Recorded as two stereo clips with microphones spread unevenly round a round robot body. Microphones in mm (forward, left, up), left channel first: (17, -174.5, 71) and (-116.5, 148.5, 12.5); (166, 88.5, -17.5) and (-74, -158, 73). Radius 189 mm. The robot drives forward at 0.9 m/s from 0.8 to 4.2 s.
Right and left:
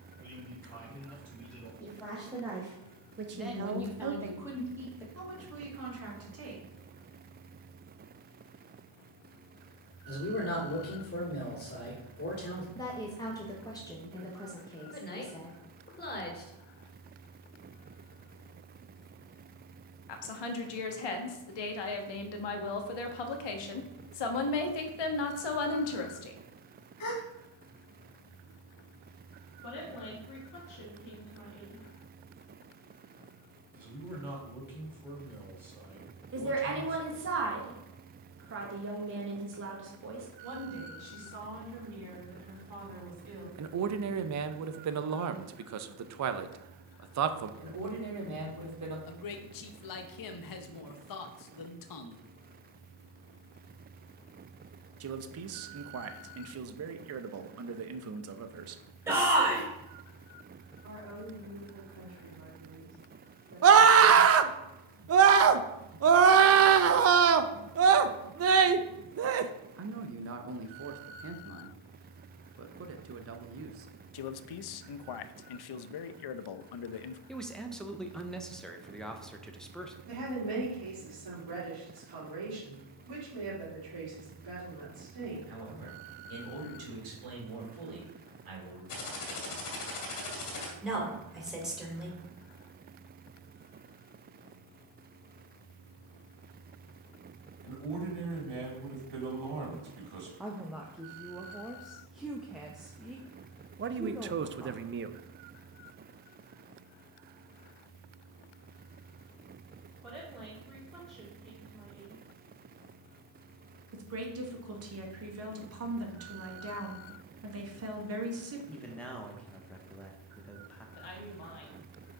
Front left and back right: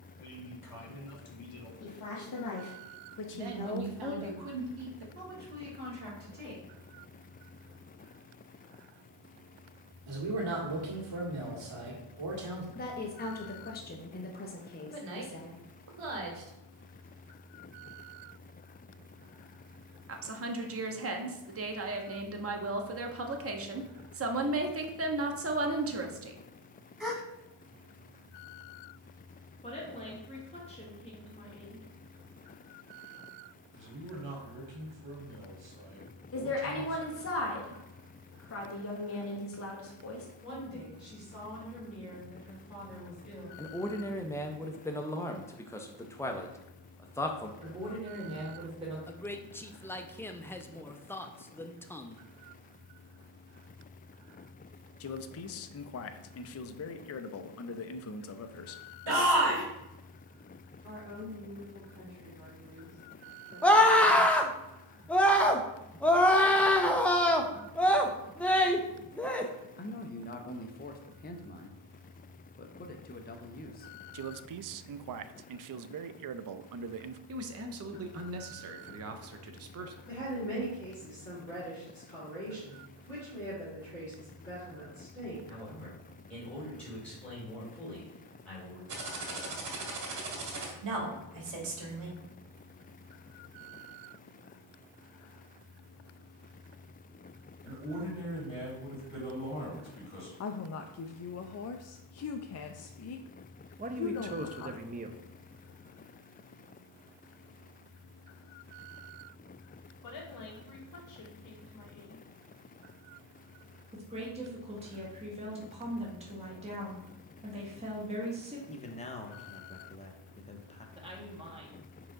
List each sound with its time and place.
0.2 s a man speaking: 20° left, 3 m; by 1.7 s 25° left, 2.5 m
1.8 s a woman speaking: 20° left, 1.8 m; by 4.3 s 135° left, 1.0 m
3.3 s a woman speaking: 160° right, 1.7 m; by 5.0 s 170° right, 2.5 m
5.2 s a woman speaking: 160° left, 3 m
10.1 s a man speaking: 120° right, 2.0 m
12.8 s a woman speaking: 20° left, 1.1 m
14.9 s a woman speaking: 130° right, 2 m
20.1 s a woman speaking: 80° right, 1.2 m
27.0 s a gasp: 60° right, 1.0 m
29.6 s a woman speaking: 20° right, 1.9 m
33.7 s a man speaking: 165° right, 3.5 m
36.3 s a woman speaking: 70° left, 1.4 m
40.4 s a woman speaking: 135° left, 3.5 m
43.6 s a man speaking: 115° left, 0.7 m
47.6 s a man speaking: 150° left, 3 m
49.1 s a man speaking: 30° right, 0.8 m
55.0 s a man speaking: 75° left, 0.6 m
59.1 s a shout: 165° right, 3 m
60.8 s a woman speaking: 160° left, 1.6 m
63.6 s a scream: 115° left, 0.7 m
69.8 s a man speaking: 85° left, 0.8 m
74.1 s a man speaking: 90° right, 0.6 m
77.3 s a man speaking: 170° right, 0.8 m
80.1 s a woman speaking: 125° left, 3 m
85.5 s a man speaking: 130° left, 4 m
88.9 s typing on a keyboard: 100° right, 2 m
90.8 s a woman speaking: 160° right, 3 m
97.6 s a man speaking: 120° left, 3.5 m
100.4 s a woman speaking: 30° left, 0.5 m
103.8 s a man speaking: 150° left, 0.5 m
110.0 s a woman speaking: 25° left, 2.5 m
113.9 s a woman speaking: 145° left, 1.6 m
118.7 s a man speaking: 30° left, 1.0 m
121.0 s a woman speaking: 55° right, 2.0 m